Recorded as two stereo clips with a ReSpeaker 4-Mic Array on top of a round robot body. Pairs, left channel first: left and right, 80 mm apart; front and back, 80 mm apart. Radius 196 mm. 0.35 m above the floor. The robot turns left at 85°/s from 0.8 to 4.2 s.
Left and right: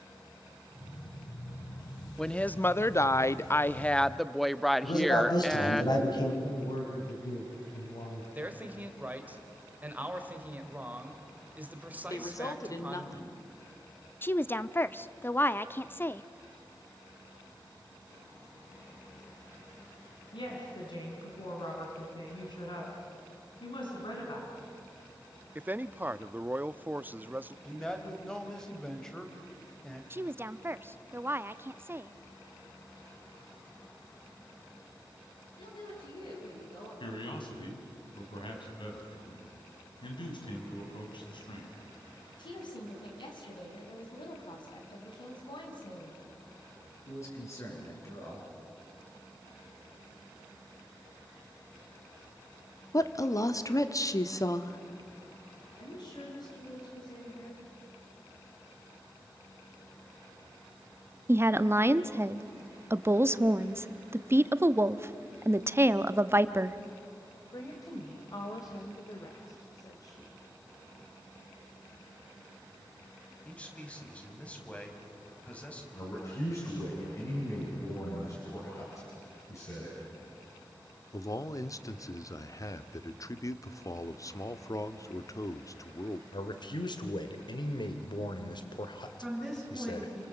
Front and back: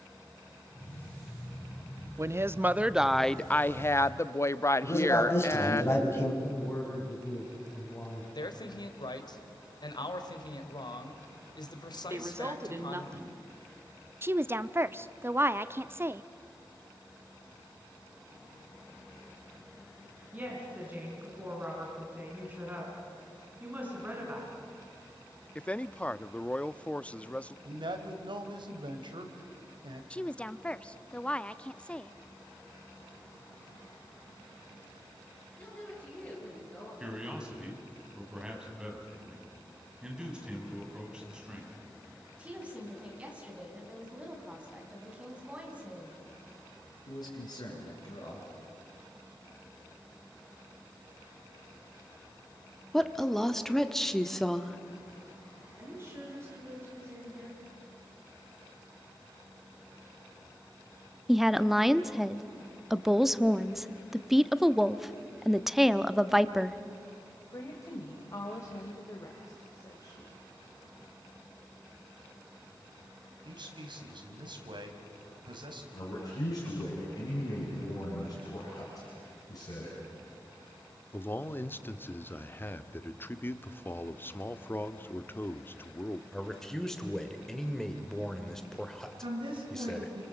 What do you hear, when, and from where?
2.2 s a woman speaking: 170° left, 0.9 m; by 5.8 s straight ahead, 0.9 m
4.8 s a man speaking: 60° left, 4.5 m
6.4 s a man speaking: 65° left, 3.5 m
8.3 s a man speaking: 20° right, 2.5 m
12.1 s a woman speaking: 130° left, 2 m
14.2 s a woman speaking: 135° left, 1.0 m
20.3 s a woman speaking: 110° left, 6 m
25.6 s a man speaking: 55° right, 0.9 m
27.6 s a man speaking: 170° left, 3 m
30.1 s a woman speaking: 65° right, 1.0 m
35.6 s a woman speaking: 75° left, 10 m
37.0 s a man speaking: 100° left, 5 m
42.4 s a woman speaking: 105° left, 5 m
47.1 s a man speaking: 35° left, 7 m
52.9 s a woman speaking: 85° left, 1.6 m
55.8 s a woman speaking: 120° left, 8.5 m
61.3 s a woman speaking: 95° right, 1.1 m
67.5 s a woman speaking: 45° left, 2.5 m
73.5 s a man speaking: 165° left, 4 m
75.9 s a man speaking: 40° left, 6 m
81.1 s a man speaking: 60° left, 1.3 m
86.3 s a man speaking: 85° left, 1.8 m
89.2 s a woman speaking: 175° left, 7.5 m